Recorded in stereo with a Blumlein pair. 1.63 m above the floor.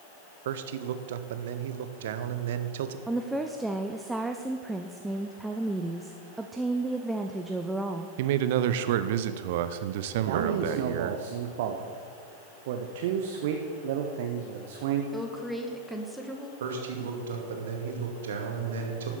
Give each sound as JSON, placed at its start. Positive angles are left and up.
{"t": 0.5, "sound": "a man speaking", "azimuth_deg": -55, "distance_m": 0.9}
{"t": 3.1, "sound": "a woman speaking", "azimuth_deg": -5, "distance_m": 0.7}
{"t": 8.2, "sound": "a man speaking", "azimuth_deg": -50, "distance_m": 0.6}
{"t": 10.3, "sound": "a man speaking", "azimuth_deg": -55, "distance_m": 1.0}
{"t": 15.1, "sound": "a woman speaking", "azimuth_deg": 0, "distance_m": 1.8}
{"t": 16.6, "sound": "a man speaking", "azimuth_deg": -60, "distance_m": 2.5}